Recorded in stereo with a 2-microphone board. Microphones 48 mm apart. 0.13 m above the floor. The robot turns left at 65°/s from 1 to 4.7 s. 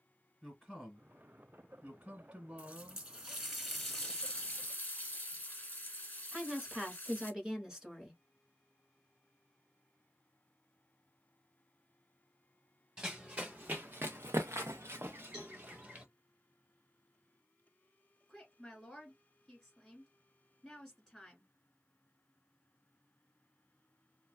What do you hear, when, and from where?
0.4 s a man speaking: centre (ahead or behind), 1.4 m; by 3.1 s 15° right (ahead or behind), 1.4 m
2.6 s a running tap: 110° right, 1.1 m; by 7.3 s 115° left, 1.1 m
6.3 s a woman speaking: 15° right (ahead or behind), 1.2 m
13.0 s running footsteps: 20° right (ahead or behind), 1.3 m; by 16.1 s 35° right (ahead or behind), 1.3 m
15.3 s a cowbell: 25° right (ahead or behind), 2 m
18.3 s a woman speaking: 5° right (ahead or behind), 1.3 m